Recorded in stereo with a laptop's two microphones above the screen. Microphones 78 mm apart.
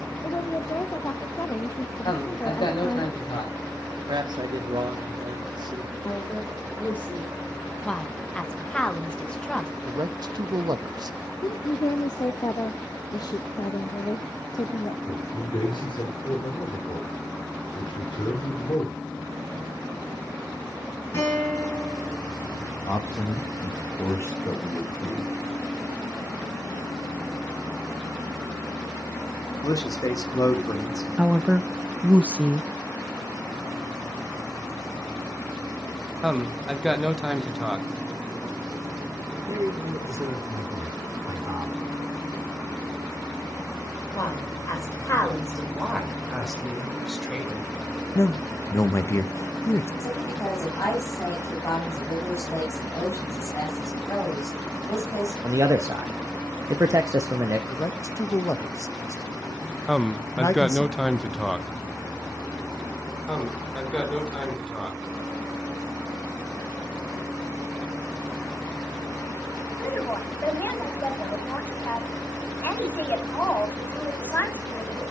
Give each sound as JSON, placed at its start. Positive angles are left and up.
{"t": 0.2, "sound": "a woman speaking", "side_deg": 40, "distance_m": 0.5}
{"t": 2.0, "sound": "a man speaking", "side_deg": 75, "distance_m": 3.5}
{"t": 4.1, "sound": "a man speaking", "side_deg": -70, "distance_m": 1.5}
{"t": 6.0, "sound": "a woman speaking", "side_deg": 25, "distance_m": 3.5}
{"t": 7.8, "sound": "a woman speaking", "side_deg": 15, "distance_m": 0.9}
{"t": 9.9, "sound": "a man speaking", "side_deg": -60, "distance_m": 0.7}
{"t": 11.4, "sound": "a woman speaking", "side_deg": 55, "distance_m": 0.7}
{"t": 15.1, "sound": "a man speaking", "side_deg": 75, "distance_m": 3.5}
{"t": 21.1, "sound": "a guitar", "side_deg": 30, "distance_m": 6.5}
{"t": 22.9, "sound": "a man speaking", "side_deg": 40, "distance_m": 1.4}
{"t": 29.6, "sound": "a man speaking", "side_deg": 55, "distance_m": 1.4}
{"t": 31.2, "sound": "a woman speaking", "side_deg": -15, "distance_m": 0.8}
{"t": 36.2, "sound": "a man speaking", "side_deg": -10, "distance_m": 0.9}
{"t": 39.5, "sound": "a man speaking", "side_deg": -45, "distance_m": 2.5}
{"t": 44.1, "sound": "a woman speaking", "side_deg": 40, "distance_m": 3.0}
{"t": 45.7, "sound": "a woman speaking", "side_deg": -5, "distance_m": 3.5}
{"t": 48.1, "sound": "a man speaking", "side_deg": 35, "distance_m": 0.6}
{"t": 50.0, "sound": "a woman speaking", "side_deg": 35, "distance_m": 5.5}
{"t": 55.4, "sound": "a man speaking", "side_deg": -45, "distance_m": 1.0}
{"t": 57.7, "sound": "a man speaking", "side_deg": 40, "distance_m": 0.7}
{"t": 59.9, "sound": "a man speaking", "side_deg": 0, "distance_m": 0.5}
{"t": 63.3, "sound": "a man speaking", "side_deg": 10, "distance_m": 2.5}
{"t": 69.8, "sound": "a woman speaking", "side_deg": 30, "distance_m": 5.0}